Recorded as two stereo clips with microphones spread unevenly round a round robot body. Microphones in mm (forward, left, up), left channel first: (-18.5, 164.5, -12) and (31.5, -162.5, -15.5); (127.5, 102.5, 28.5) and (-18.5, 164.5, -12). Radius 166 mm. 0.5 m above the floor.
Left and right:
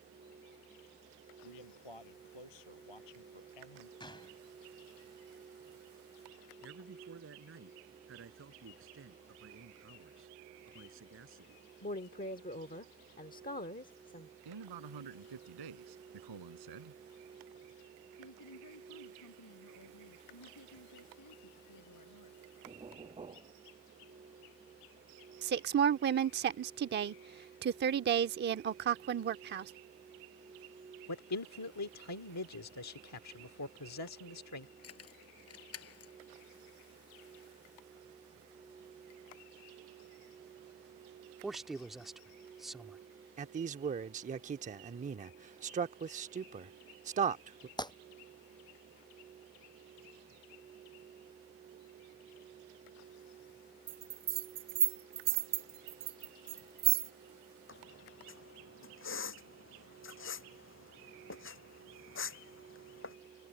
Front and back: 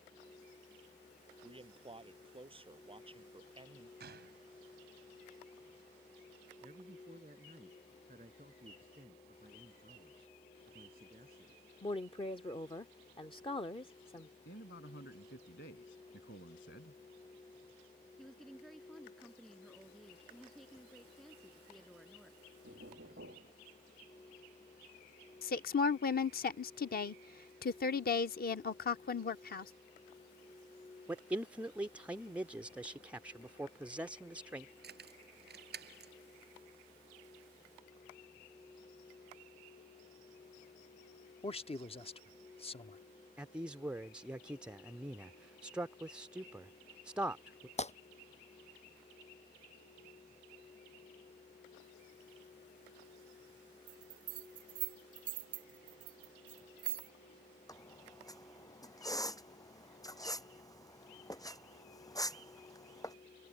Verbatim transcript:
Liam plodded closer, watching for any Never before that night had I felt the extent of my own powers, of my sagacity. Morning prayers were over, and the scholars, some... In about one hundred fifty days, Nicolan said. He was getting very fond of company in her old age, and had taken a great fancy to Theodora North. Six more women sentenced today to thirty days in Occoquan workhouse. What infinitely tiny midges does she capture before possessing the strength? Force dealer's estimate, Soma. At these words, Yaquita and Nina, struck with stupor, stopped.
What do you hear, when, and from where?
1.4 s a man speaking: 100° left
4.0 s a gunshot: 175° left
6.6 s a man speaking: 135° right
11.8 s a woman speaking: 40° left
14.4 s a man speaking: 60° right
18.2 s a woman speaking: 65° left
22.6 s knocking: 155° right
25.4 s a woman speaking: 35° right
31.1 s a man speaking: 95° left
34.8 s keys jangling: 150° left
41.4 s a man speaking: 5° left
43.4 s a man speaking: 140° right
47.8 s tearing paper: 20° left
53.9 s a bell: 150° right
57.7 s a squeak: 45° left